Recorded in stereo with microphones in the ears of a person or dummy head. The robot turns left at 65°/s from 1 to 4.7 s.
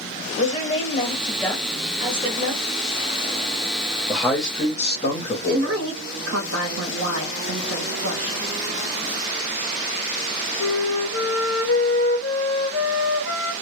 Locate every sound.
0.4 s a woman speaking: 45° left, 1.1 m; by 2.6 s 60° right, 1.1 m
4.1 s a man speaking: 175° right, 0.9 m; by 5.8 s 145° left, 0.9 m
5.5 s a woman speaking: 70° right (ahead or behind), 0.9 m
10.6 s a flute: 65° left (ahead or behind), 0.7 m